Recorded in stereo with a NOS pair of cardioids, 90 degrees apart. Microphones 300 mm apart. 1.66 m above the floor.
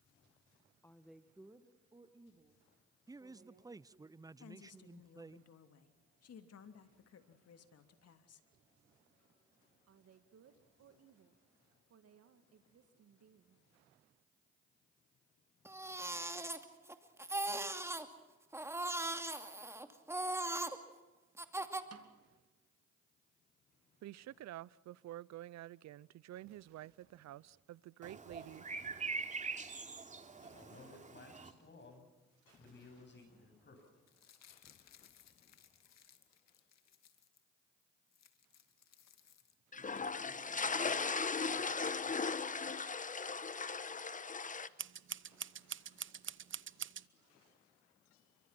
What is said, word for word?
Are they good or evil? Here is the place where imagination stood in the open doorway. She had drawn back the curtain for Isabel to pass. Are they good or evil? For they are existing beings. But he shook it off before going out again to join his wife at the house of the great lady. And at last of all, the meal was eaten in perfect.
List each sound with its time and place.
0.8 s a woman speaking: 10° left, 1.4 m; by 4.1 s 25° right, 6 m
3.1 s a man speaking: 10° right, 0.6 m
4.4 s a woman speaking: 60° left, 3 m
9.9 s a woman speaking: 55° right, 2.0 m
15.7 s a baby crying: 10° right, 2.5 m
21.9 s a snare drum: 55° right, 3 m
24.0 s a woman speaking: 70° right, 0.7 m
28.0 s a bird: 25° right, 2.5 m
30.5 s a man speaking: 40° left, 9.5 m
34.1 s crumpling: 65° left, 2.5 m
39.7 s a toilet flushing: 30° left, 1.2 m
44.8 s scissors: 45° right, 1.0 m